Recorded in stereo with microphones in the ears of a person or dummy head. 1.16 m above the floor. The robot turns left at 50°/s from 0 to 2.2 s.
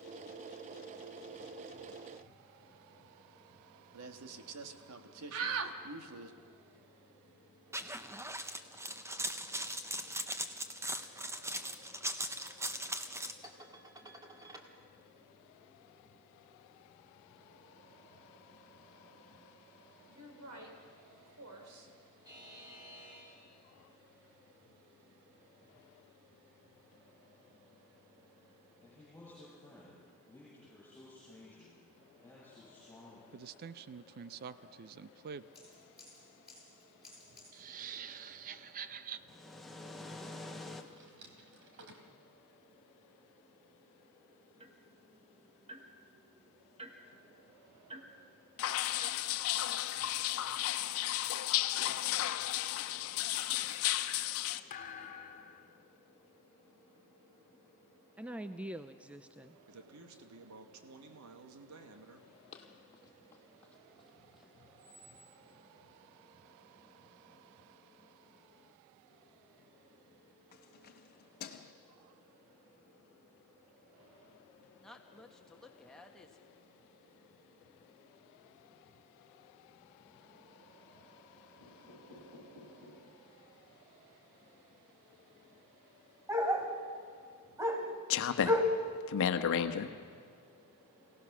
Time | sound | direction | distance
3.9 | a man speaking | 85° right | 1.8 m
5.3 | a shout | 80° right | 1.8 m
7.7 | a zipper | 5° right (ahead or behind) | 0.7 m
13.4 | dishes clattering | 20° right (ahead or behind) | 1.9 m
20.1 | a woman speaking | 90° right | 3.5 m
22.2 | a buzzer | 15° right (ahead or behind) | 4 m
28.8 | a man speaking | 10° left (ahead or behind) | 8 m
33.3 | a man speaking | 55° right (ahead or behind) | 0.5 m
35.5 | scissors | 5° right (ahead or behind) | 8 m
37.5 | laughter | 45° right (ahead or behind) | 1.2 m
39.3 | a rattle | 5° left (ahead or behind) | 1.3 m
40.9 | a drawer | 65° right (ahead or behind) | 2.5 m
44.6 | ticking | 25° right (ahead or behind) | 1.7 m
48.6 | dripping | 70° left (ahead or behind) | 0.8 m
54.7 | a thud | 45° left (ahead or behind) | 1.2 m
58.2 | a woman speaking | 10° right (ahead or behind) | 0.5 m
59.7 | a man speaking | 75° right (ahead or behind) | 1.4 m
62.5 | running footsteps | 30° left (ahead or behind) | 2 m
64.8 | a squeak | 85° right | 7.5 m
70.5 | keys jangling | 55° left (ahead or behind) | 1.0 m
74.8 | a woman speaking | 10° left (ahead or behind) | 1.6 m
81.6 | knocking | 80° right | 7.5 m
86.3 | a dog barking | 10° right (ahead or behind) | 2 m
88.1 | a man speaking | 70° left (ahead or behind) | 1.2 m